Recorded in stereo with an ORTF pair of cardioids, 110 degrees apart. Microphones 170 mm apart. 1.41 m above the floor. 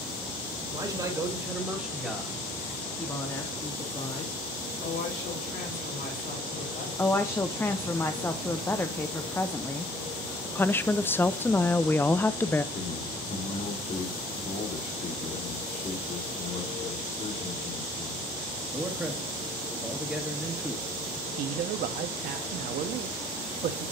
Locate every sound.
0.7 s a man speaking: 25° right, 2 m; by 4.4 s 45° left, 2.5 m
4.8 s a woman speaking: 70° left, 4.5 m
7.0 s a woman speaking: 15° left, 0.7 m
10.4 s a woman speaking: 15° left, 0.6 m
12.7 s a man speaking: 50° left, 3 m
18.7 s a man speaking: 5° right, 1.7 m
21.4 s a man speaking: 65° right, 1.2 m